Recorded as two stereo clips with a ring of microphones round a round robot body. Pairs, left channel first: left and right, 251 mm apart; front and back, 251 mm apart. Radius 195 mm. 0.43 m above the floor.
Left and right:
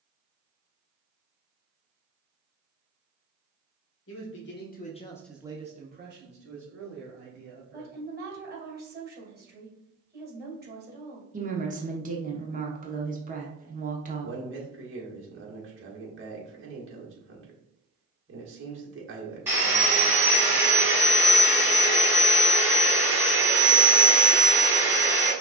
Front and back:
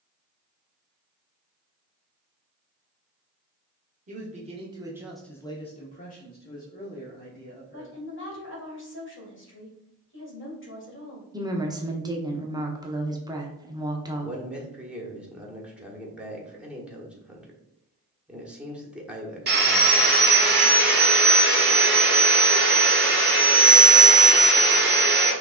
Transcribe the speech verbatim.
He was beginning to adjust his latest impressions to his earlier idea of But her. in the matter of our social history, he has no choice at all. He murmured some indignant remark below his breath and walked off. One myth per year is not an extravagant bag for any intelligent hunter, and it seems that the ibex is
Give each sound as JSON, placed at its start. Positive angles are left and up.
{"t": 4.1, "sound": "a man speaking", "azimuth_deg": 120, "distance_m": 1.5}
{"t": 7.7, "sound": "a woman speaking", "azimuth_deg": -40, "distance_m": 2.5}
{"t": 11.3, "sound": "a woman speaking", "azimuth_deg": -115, "distance_m": 1.1}
{"t": 14.2, "sound": "a man speaking", "azimuth_deg": -95, "distance_m": 1.4}
{"t": 19.5, "sound": "sawing", "azimuth_deg": -165, "distance_m": 1.4}